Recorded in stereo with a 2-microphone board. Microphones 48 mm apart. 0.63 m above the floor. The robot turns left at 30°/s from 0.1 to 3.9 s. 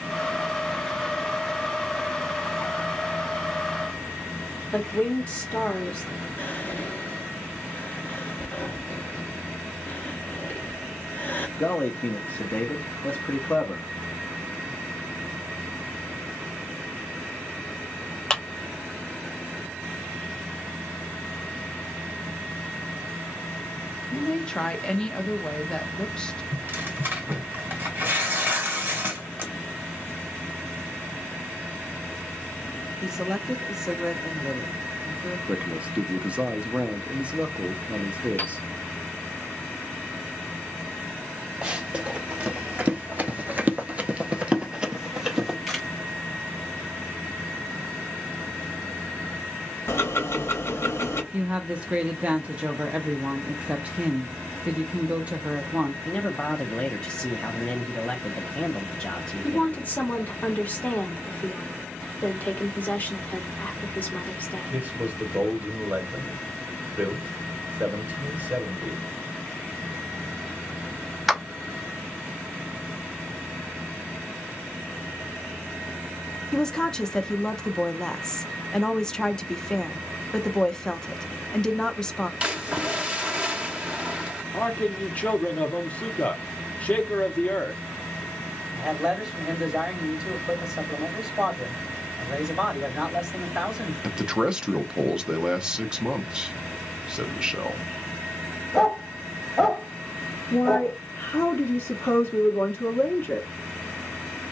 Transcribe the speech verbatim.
Like winged stars. Golly, Phoenix, said David. That's pretty clever. You may try any other way that looks... He selected a cigarette and lit it. With great quickness, Dubulka's eyes ran in his knuckle and his lips. You have this great advantage over everyone except him, that you can go to her at once. He never bothered later to see how the men he'd elected had handled the job to He wanted someone to understand the feeling that had taken possession of him after his mother's death. This was the Golden Legend, built seventeen seventy. He was conscious that he loved the boy less, and always tried to be fair, but the boy felt it, and did not respond. Hearken, you children of Umsuka, shaker of the earth. I have letters from him desiring me to equip a supplementary squadron, and raise a body of not less than a thousand. At the terrestrial poles, they last six months, said Michelle. Why, how did you suppose we were going to arrange it?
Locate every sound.
4.7 s a woman speaking: 30° left (ahead or behind), 1.1 m
6.4 s whispering: 40° left (ahead or behind), 1.0 m
11.6 s a man speaking: 40° left (ahead or behind), 0.7 m
18.3 s a clap: 15° left (ahead or behind), 0.7 m
24.1 s a woman speaking: 20° left (ahead or behind), 0.6 m
26.5 s tearing paper: 45° right (ahead or behind), 1.5 m
33.0 s a woman speaking: 10° right (ahead or behind), 0.5 m
35.5 s a man speaking: 25° right (ahead or behind), 0.6 m
38.4 s a piano: 40° left (ahead or behind), 1.5 m
41.6 s running footsteps: 25° right (ahead or behind), 1.3 m; by 45.6 s 10° right (ahead or behind), 1.2 m
45.7 s a camera shutter: centre (ahead or behind), 1.3 m
49.9 s ticking: 60° left (ahead or behind), 0.7 m
51.3 s a woman speaking: 25° right (ahead or behind), 0.5 m
56.0 s a man speaking: 20° left (ahead or behind), 0.8 m
59.4 s a woman speaking: 35° left (ahead or behind), 1.3 m
64.7 s a man speaking: 35° right (ahead or behind), 1.5 m
71.3 s a clap: centre (ahead or behind), 0.7 m
76.5 s a woman speaking: 15° left (ahead or behind), 0.5 m
82.4 s a splash: 25° right (ahead or behind), 1.0 m
84.5 s a man speaking: 30° left (ahead or behind), 0.9 m
88.8 s a man speaking: 15° right (ahead or behind), 1.4 m
94.0 s a man speaking: 15° right (ahead or behind), 0.6 m
98.7 s a dog barking: 5° left (ahead or behind), 0.9 m
100.5 s a woman speaking: 45° left (ahead or behind), 1.0 m